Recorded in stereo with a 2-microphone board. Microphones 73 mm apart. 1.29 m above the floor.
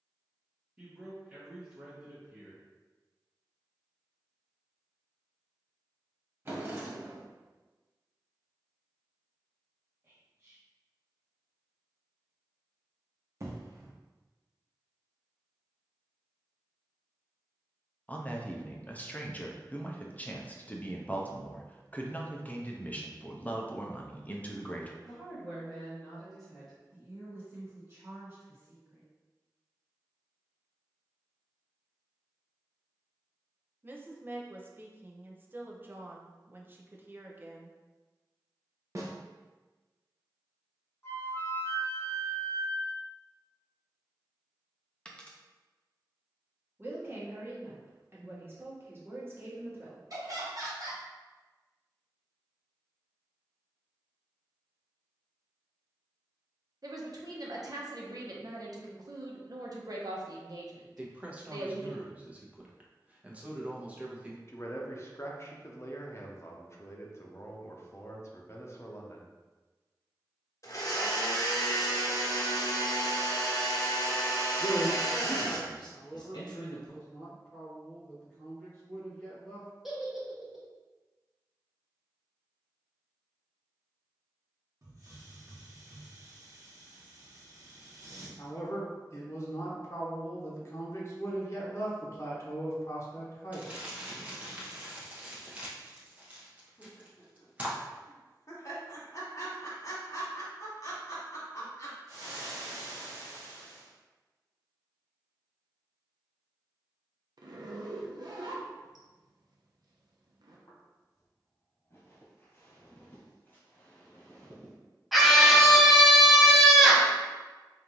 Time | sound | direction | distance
0.8 | a man speaking | 20° right (ahead or behind) | 1.0 m
6.5 | a drawer | 30° right (ahead or behind) | 1.8 m
10.0 | whispering | 40° right (ahead or behind) | 2.0 m
13.4 | an explosion | 40° right (ahead or behind) | 0.8 m
18.1 | a man speaking | 20° left (ahead or behind) | 0.5 m
25.0 | a woman speaking | 5° left (ahead or behind) | 1.9 m
26.9 | a woman speaking | 30° right (ahead or behind) | 1.8 m
33.8 | a woman speaking | 25° right (ahead or behind) | 0.6 m
39.0 | a snare drum | 45° right (ahead or behind) | 0.8 m
41.0 | a flute | 30° left (ahead or behind) | 1.5 m
45.0 | a dropped coin | 15° left (ahead or behind) | 0.6 m
46.8 | a woman speaking | 30° right (ahead or behind) | 1.2 m
50.1 | laughter | 50° right (ahead or behind) | 1.3 m
56.8 | a woman speaking | 55° right (ahead or behind) | 0.9 m
61.0 | a woman speaking | 20° right (ahead or behind) | 0.9 m
64.5 | a man speaking | 40° left (ahead or behind) | 0.7 m
70.6 | a blender | 45° left (ahead or behind) | 0.8 m
74.6 | a man speaking | 70° left (ahead or behind) | 0.7 m
75.9 | a man speaking | 10° left (ahead or behind) | 1.9 m
79.8 | a giggle | 5° right (ahead or behind) | 1.2 m
84.8 | a hiss | 45° right (ahead or behind) | 1.2 m
88.4 | a man speaking | 40° left (ahead or behind) | 1.0 m
93.5 | crumpling | 20° right (ahead or behind) | 0.9 m
96.8 | laughter | 45° left (ahead or behind) | 1.4 m
102.1 | frying | 45° right (ahead or behind) | 1.7 m
107.4 | a zipper | 65° right (ahead or behind) | 0.8 m
110.7 | footsteps | 30° left (ahead or behind) | 1.6 m
115.1 | a scream | centre (ahead or behind) | 0.9 m